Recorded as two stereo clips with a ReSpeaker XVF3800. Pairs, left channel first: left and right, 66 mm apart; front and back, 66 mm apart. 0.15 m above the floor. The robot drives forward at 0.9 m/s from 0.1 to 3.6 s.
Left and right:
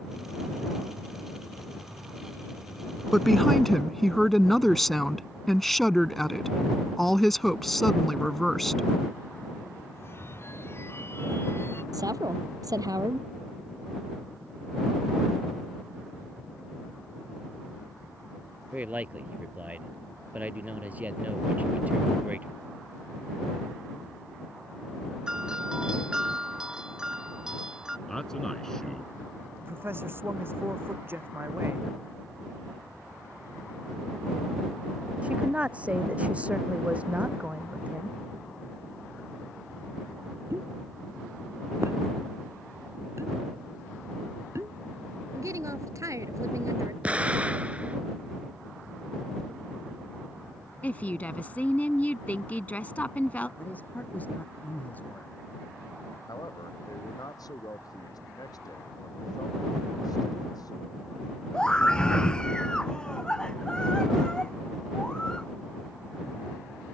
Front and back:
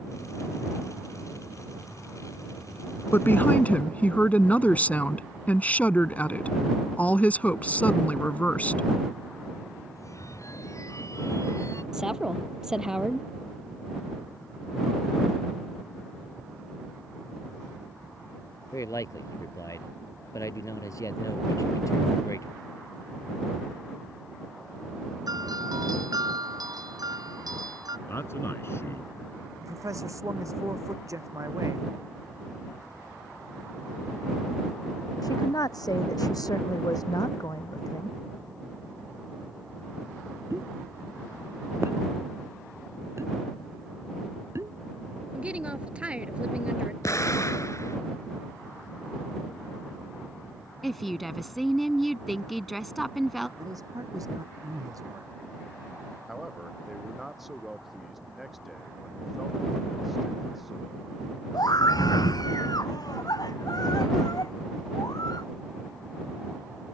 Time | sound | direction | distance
3.1 | a woman speaking | 5° left | ?
9.9 | a phone ringing | 40° left | ?
11.9 | a woman speaking | 100° right | ?
18.7 | a man speaking | 25° right | ?
25.3 | a doorbell | 170° right | ?
28.1 | a man speaking | 10° left | ?
29.6 | a man speaking | 145° right | ?
35.2 | a woman speaking | 20° right | ?
40.5 | a pop | 135° right | ?
45.3 | a woman speaking | 110° right | ?
47.0 | an explosion | 25° right | ?
50.8 | a woman speaking | 85° left | ?
53.6 | a man speaking | 155° left | ?
56.3 | a man speaking | 90° left | ?
61.5 | a scream | 15° left | ?